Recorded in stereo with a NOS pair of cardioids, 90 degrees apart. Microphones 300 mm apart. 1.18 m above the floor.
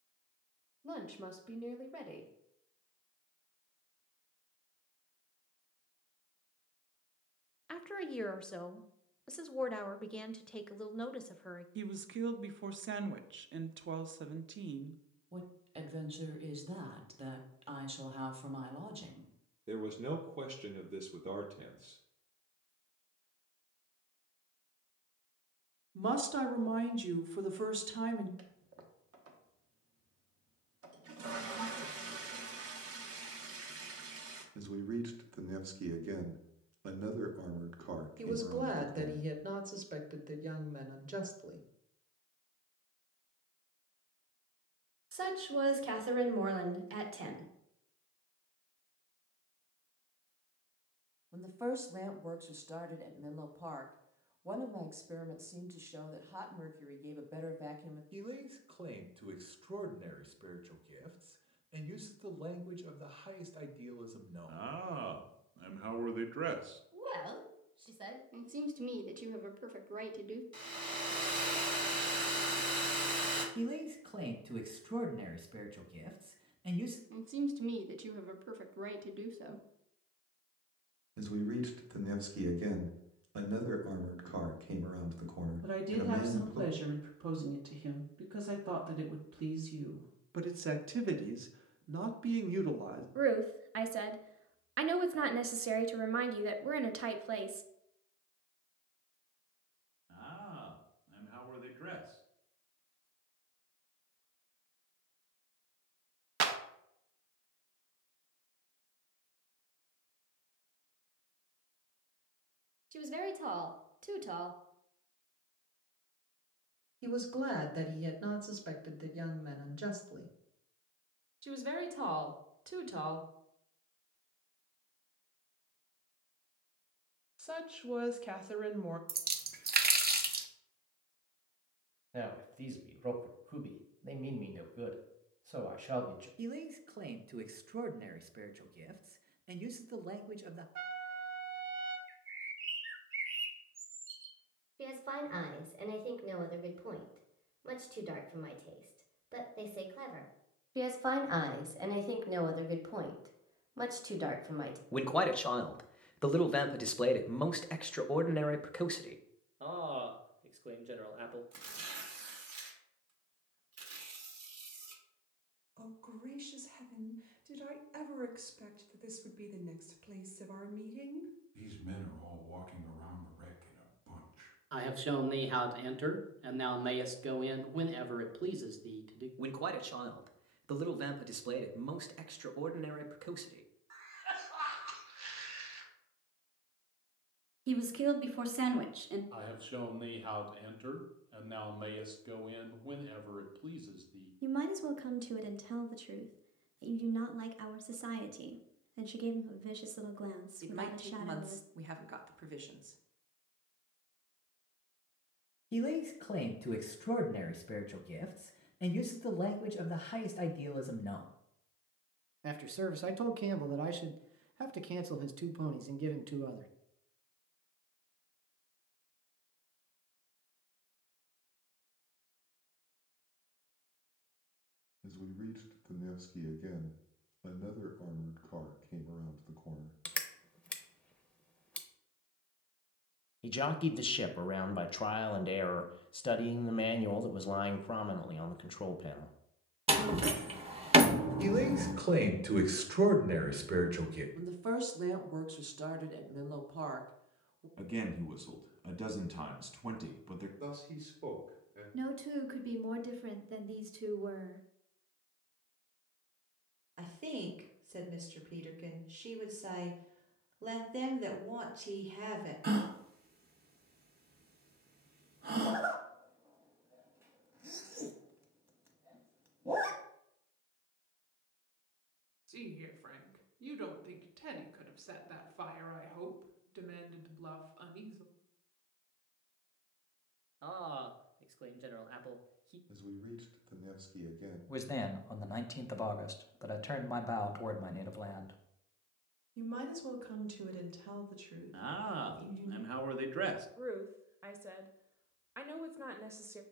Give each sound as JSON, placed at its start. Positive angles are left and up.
{"t": 0.8, "sound": "a woman speaking", "azimuth_deg": -5, "distance_m": 0.6}
{"t": 7.7, "sound": "a woman speaking", "azimuth_deg": 5, "distance_m": 0.5}
{"t": 11.8, "sound": "a woman speaking", "azimuth_deg": -40, "distance_m": 0.5}
{"t": 15.3, "sound": "a woman speaking", "azimuth_deg": -20, "distance_m": 1.0}
{"t": 19.7, "sound": "a man speaking", "azimuth_deg": -25, "distance_m": 0.5}
{"t": 25.9, "sound": "a woman speaking", "azimuth_deg": -40, "distance_m": 0.8}
{"t": 28.4, "sound": "a toilet flushing", "azimuth_deg": -55, "distance_m": 0.8}
{"t": 34.5, "sound": "a man speaking", "azimuth_deg": -60, "distance_m": 0.8}
{"t": 38.2, "sound": "a woman speaking", "azimuth_deg": -25, "distance_m": 0.9}
{"t": 45.1, "sound": "a woman speaking", "azimuth_deg": -45, "distance_m": 1.1}
{"t": 51.3, "sound": "a woman speaking", "azimuth_deg": -10, "distance_m": 0.8}
{"t": 58.1, "sound": "a man speaking", "azimuth_deg": -20, "distance_m": 0.8}
{"t": 64.5, "sound": "a man speaking", "azimuth_deg": -45, "distance_m": 0.6}
{"t": 66.9, "sound": "a woman speaking", "azimuth_deg": -15, "distance_m": 1.1}
{"t": 68.3, "sound": "a woman speaking", "azimuth_deg": -30, "distance_m": 0.8}
{"t": 70.5, "sound": "a hair dryer", "azimuth_deg": -15, "distance_m": 1.2}
{"t": 73.5, "sound": "a man speaking", "azimuth_deg": -15, "distance_m": 1.2}
{"t": 77.1, "sound": "a woman speaking", "azimuth_deg": -45, "distance_m": 0.7}
{"t": 81.2, "sound": "a man speaking", "azimuth_deg": -50, "distance_m": 1.1}
{"t": 85.6, "sound": "a woman speaking", "azimuth_deg": -65, "distance_m": 0.9}
{"t": 90.3, "sound": "a man speaking", "azimuth_deg": -45, "distance_m": 0.7}
{"t": 93.2, "sound": "a woman speaking", "azimuth_deg": -50, "distance_m": 0.7}
{"t": 100.1, "sound": "a man speaking", "azimuth_deg": -65, "distance_m": 1.3}
{"t": 106.4, "sound": "a clap", "azimuth_deg": -65, "distance_m": 0.6}
{"t": 112.9, "sound": "a woman speaking", "azimuth_deg": -25, "distance_m": 0.7}
{"t": 117.0, "sound": "a woman speaking", "azimuth_deg": -50, "distance_m": 1.0}
{"t": 121.4, "sound": "a woman speaking", "azimuth_deg": -45, "distance_m": 1.0}
{"t": 127.4, "sound": "a woman speaking", "azimuth_deg": -5, "distance_m": 0.7}
{"t": 129.1, "sound": "a splash", "azimuth_deg": -35, "distance_m": 0.5}
{"t": 132.1, "sound": "a man speaking", "azimuth_deg": -25, "distance_m": 1.2}
{"t": 136.4, "sound": "a man speaking", "azimuth_deg": -30, "distance_m": 0.6}
{"t": 140.8, "sound": "a trumpet", "azimuth_deg": -65, "distance_m": 0.7}
{"t": 142.1, "sound": "a bird", "azimuth_deg": -45, "distance_m": 0.9}
{"t": 144.8, "sound": "a woman speaking", "azimuth_deg": -30, "distance_m": 1.0}
{"t": 150.8, "sound": "a woman speaking", "azimuth_deg": -15, "distance_m": 0.9}
{"t": 154.9, "sound": "a man speaking", "azimuth_deg": 5, "distance_m": 0.5}
{"t": 159.6, "sound": "a man speaking", "azimuth_deg": -25, "distance_m": 0.8}
{"t": 161.5, "sound": "tearing paper", "azimuth_deg": -55, "distance_m": 1.0}
{"t": 165.8, "sound": "a woman speaking", "azimuth_deg": -30, "distance_m": 1.1}
{"t": 171.6, "sound": "a man speaking", "azimuth_deg": -70, "distance_m": 1.3}
{"t": 174.7, "sound": "a man speaking", "azimuth_deg": -45, "distance_m": 0.9}
{"t": 179.4, "sound": "a man speaking", "azimuth_deg": -60, "distance_m": 0.7}
{"t": 183.9, "sound": "a cough", "azimuth_deg": -70, "distance_m": 1.3}
{"t": 187.7, "sound": "a woman speaking", "azimuth_deg": -50, "distance_m": 0.8}
{"t": 189.3, "sound": "a man speaking", "azimuth_deg": -15, "distance_m": 0.9}
{"t": 194.4, "sound": "a woman speaking", "azimuth_deg": -55, "distance_m": 0.7}
{"t": 200.6, "sound": "a woman speaking", "azimuth_deg": -40, "distance_m": 0.8}
{"t": 205.7, "sound": "a man speaking", "azimuth_deg": 20, "distance_m": 0.6}
{"t": 212.4, "sound": "a man speaking", "azimuth_deg": -50, "distance_m": 0.5}
{"t": 225.0, "sound": "a man speaking", "azimuth_deg": 5, "distance_m": 0.6}
{"t": 230.1, "sound": "crushing", "azimuth_deg": 5, "distance_m": 0.5}
{"t": 233.4, "sound": "a man speaking", "azimuth_deg": 20, "distance_m": 0.5}
{"t": 239.9, "sound": "a door slam", "azimuth_deg": -20, "distance_m": 0.7}
{"t": 241.4, "sound": "a man speaking", "azimuth_deg": -35, "distance_m": 1.0}
{"t": 244.3, "sound": "a woman speaking", "azimuth_deg": -55, "distance_m": 0.9}
{"t": 247.8, "sound": "a man speaking", "azimuth_deg": -20, "distance_m": 1.2}
{"t": 250.6, "sound": "a man speaking", "azimuth_deg": -30, "distance_m": 0.8}
{"t": 251.9, "sound": "a woman speaking", "azimuth_deg": -45, "distance_m": 0.8}
{"t": 257.0, "sound": "a woman speaking", "azimuth_deg": -25, "distance_m": 0.9}
{"t": 262.6, "sound": "a gasp", "azimuth_deg": -35, "distance_m": 0.8}
{"t": 265.6, "sound": "a zipper", "azimuth_deg": -10, "distance_m": 0.9}
{"t": 272.5, "sound": "a woman speaking", "azimuth_deg": -65, "distance_m": 1.0}
{"t": 280.6, "sound": "a man speaking", "azimuth_deg": -60, "distance_m": 0.7}
{"t": 282.9, "sound": "a man speaking", "azimuth_deg": -15, "distance_m": 0.9}
{"t": 284.7, "sound": "a man speaking", "azimuth_deg": 10, "distance_m": 0.7}
{"t": 289.6, "sound": "a woman speaking", "azimuth_deg": -70, "distance_m": 1.2}
{"t": 291.7, "sound": "a man speaking", "azimuth_deg": -55, "distance_m": 0.8}
{"t": 293.8, "sound": "a woman speaking", "azimuth_deg": -10, "distance_m": 0.6}